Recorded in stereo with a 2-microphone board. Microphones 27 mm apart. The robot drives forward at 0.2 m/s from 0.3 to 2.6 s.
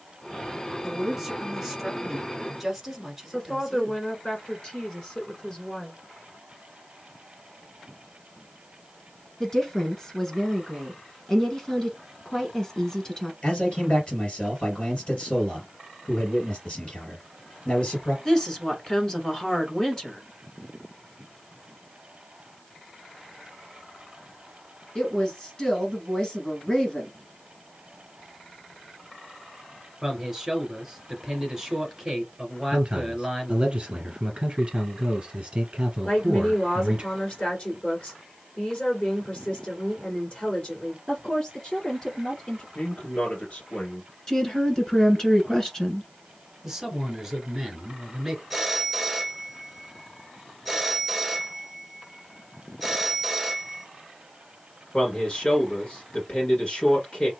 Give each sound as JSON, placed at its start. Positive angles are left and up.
{"t": 0.8, "sound": "a woman speaking", "side_deg": -5, "distance_m": 1.1}
{"t": 3.3, "sound": "a woman speaking", "side_deg": 25, "distance_m": 1.1}
{"t": 9.4, "sound": "a woman speaking", "side_deg": 20, "distance_m": 1.2}
{"t": 13.4, "sound": "a man speaking", "side_deg": 50, "distance_m": 2.5}
{"t": 18.2, "sound": "a woman speaking", "side_deg": 20, "distance_m": 1.1}
{"t": 24.9, "sound": "a woman speaking", "side_deg": 25, "distance_m": 1.7}
{"t": 30.0, "sound": "a man speaking", "side_deg": -10, "distance_m": 1.9}
{"t": 32.7, "sound": "a man speaking", "side_deg": -35, "distance_m": 1.2}
{"t": 36.0, "sound": "a woman speaking", "side_deg": 40, "distance_m": 2.0}
{"t": 41.1, "sound": "a woman speaking", "side_deg": 20, "distance_m": 1.9}
{"t": 42.8, "sound": "a man speaking", "side_deg": 45, "distance_m": 1.5}
{"t": 44.3, "sound": "a woman speaking", "side_deg": 20, "distance_m": 1.2}
{"t": 46.6, "sound": "a man speaking", "side_deg": -10, "distance_m": 1.6}
{"t": 48.5, "sound": "a phone ringing", "side_deg": 5, "distance_m": 1.0}
{"t": 54.9, "sound": "a man speaking", "side_deg": 35, "distance_m": 1.5}